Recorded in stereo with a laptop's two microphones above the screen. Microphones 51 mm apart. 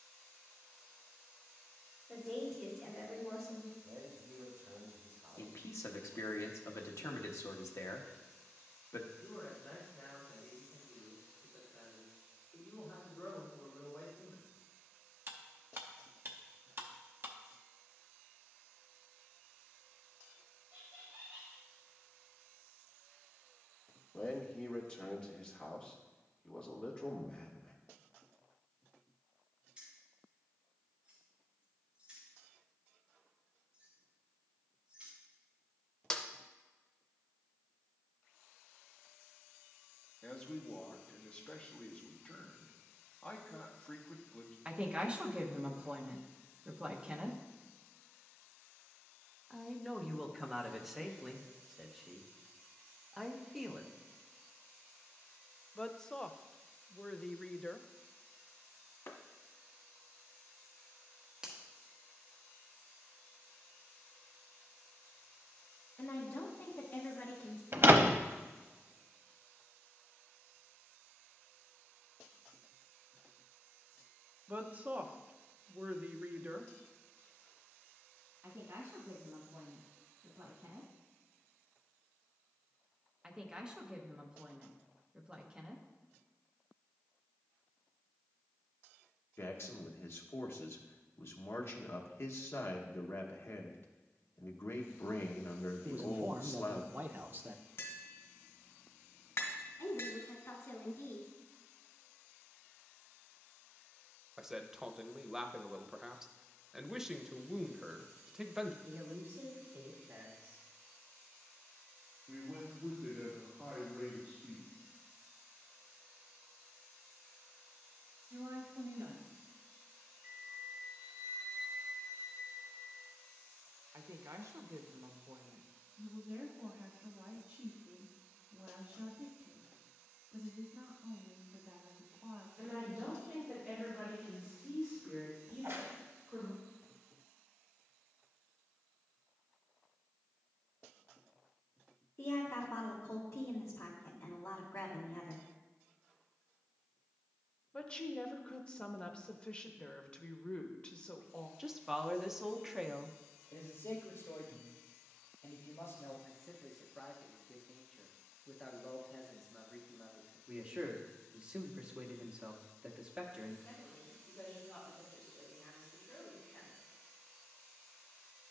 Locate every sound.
2.1 s a woman speaking: 10° left (ahead or behind), 3 m
3.8 s a man speaking: 65° right (ahead or behind), 2.5 m
5.4 s a man speaking: 70° left (ahead or behind), 0.9 m
9.2 s a man speaking: 35° left (ahead or behind), 3.5 m
15.3 s cutlery clinking: 50° right (ahead or behind), 0.7 m
20.7 s laughter: centre (ahead or behind), 2.5 m
24.1 s a man speaking: 20° left (ahead or behind), 1.2 m
29.8 s keys jangling: 20° right (ahead or behind), 2.5 m
36.1 s a snare drum: 20° left (ahead or behind), 0.6 m
40.2 s a man speaking: 25° left (ahead or behind), 1.2 m
44.6 s a woman speaking: 20° right (ahead or behind), 0.8 m
49.5 s a man speaking: 5° right (ahead or behind), 0.8 m
55.8 s a woman speaking: 15° left (ahead or behind), 0.5 m
59.1 s a clap: 60° left (ahead or behind), 1.1 m
61.4 s a finger snap: 15° right (ahead or behind), 1.0 m
66.0 s a woman speaking: 45° left (ahead or behind), 0.9 m
67.7 s a door slam: 50° right (ahead or behind), 0.7 m
74.5 s a woman speaking: 35° right (ahead or behind), 0.6 m
78.4 s a woman speaking: 70° right (ahead or behind), 1.5 m
83.2 s a woman speaking: 15° right (ahead or behind), 0.9 m
89.4 s a man speaking: 55° left (ahead or behind), 0.9 m
95.8 s a man speaking: 40° right (ahead or behind), 0.5 m
97.8 s tapping: 65° left (ahead or behind), 1.7 m
99.8 s a woman speaking: 70° left (ahead or behind), 2 m
104.4 s a man speaking: 10° right (ahead or behind), 0.6 m
108.8 s a woman speaking: 60° right (ahead or behind), 1.9 m
112.3 s a man speaking: 20° right (ahead or behind), 2 m
118.3 s a woman speaking: 80° right, 2 m
120.2 s a flute: 55° right (ahead or behind), 1.3 m
123.9 s a woman speaking: 80° right, 0.8 m
126.0 s a woman speaking: 35° right (ahead or behind), 1.0 m
132.6 s a woman speaking: 10° right (ahead or behind), 3.5 m
135.5 s a crack: 50° right (ahead or behind), 0.9 m
142.2 s a woman speaking: 60° left (ahead or behind), 1.8 m
147.7 s a woman speaking: 25° left (ahead or behind), 0.8 m
151.6 s a woman speaking: 5° right (ahead or behind), 0.5 m
153.5 s a man speaking: 65° left (ahead or behind), 2.5 m
156.2 s a man speaking: 5° left (ahead or behind), 0.6 m
160.5 s a man speaking: 20° right (ahead or behind), 1.0 m
163.6 s a woman speaking: 20° left (ahead or behind), 2.5 m